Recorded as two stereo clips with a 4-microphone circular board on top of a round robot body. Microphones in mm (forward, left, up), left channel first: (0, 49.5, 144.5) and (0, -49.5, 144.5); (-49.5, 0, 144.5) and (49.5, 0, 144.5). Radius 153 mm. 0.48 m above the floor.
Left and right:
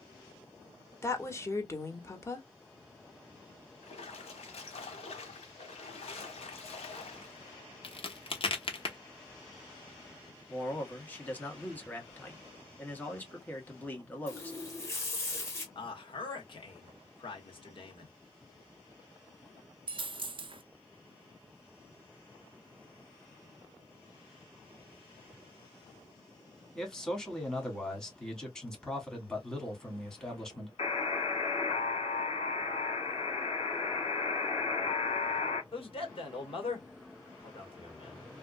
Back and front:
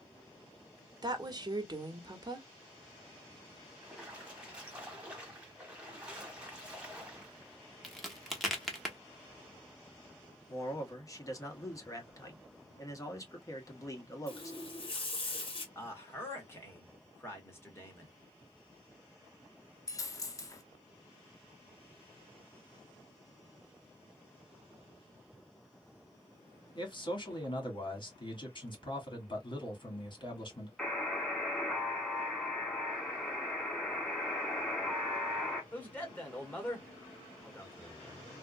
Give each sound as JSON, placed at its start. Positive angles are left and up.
{"t": 1.0, "sound": "a woman speaking", "azimuth_deg": 35, "distance_m": 1.1}
{"t": 3.8, "sound": "a splash", "azimuth_deg": 80, "distance_m": 1.0}
{"t": 7.8, "sound": "a crack", "azimuth_deg": 90, "distance_m": 1.2}
{"t": 10.5, "sound": "a man speaking", "azimuth_deg": 150, "distance_m": 1.3}
{"t": 14.3, "sound": "a running tap", "azimuth_deg": 150, "distance_m": 1.7}
{"t": 15.8, "sound": "a man speaking", "azimuth_deg": 115, "distance_m": 1.6}
{"t": 19.9, "sound": "a dropped coin", "azimuth_deg": -125, "distance_m": 0.6}
{"t": 26.8, "sound": "a man speaking", "azimuth_deg": 170, "distance_m": 1.7}
{"t": 30.8, "sound": "a buzzer", "azimuth_deg": 95, "distance_m": 2.0}
{"t": 35.7, "sound": "a man speaking", "azimuth_deg": 110, "distance_m": 1.9}